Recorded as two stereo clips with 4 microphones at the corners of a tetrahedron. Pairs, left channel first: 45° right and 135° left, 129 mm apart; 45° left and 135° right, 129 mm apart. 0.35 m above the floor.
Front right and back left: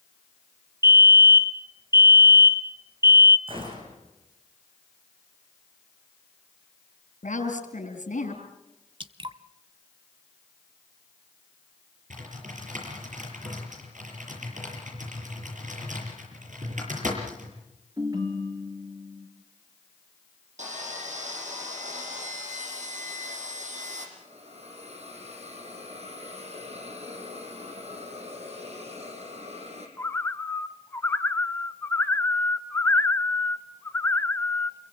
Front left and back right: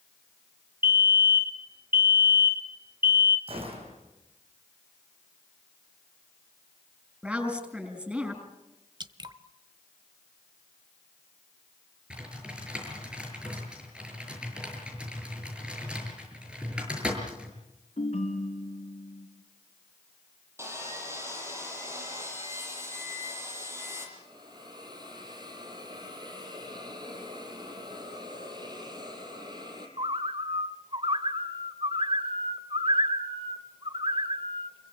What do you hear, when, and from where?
0.8 s a fire alarm: 170° left, 2.5 m
3.5 s a gunshot: straight behind, 6.5 m
7.2 s a woman speaking: 55° right, 6.5 m
9.0 s dripping: 175° left, 1.1 m
12.1 s typing on a keyboard: 145° left, 7 m
18.0 s a ringtone: 75° left, 3 m
20.6 s sawing: 155° left, 7 m
24.2 s a hiss: 170° left, 5.5 m
30.0 s a bird: 110° right, 1.5 m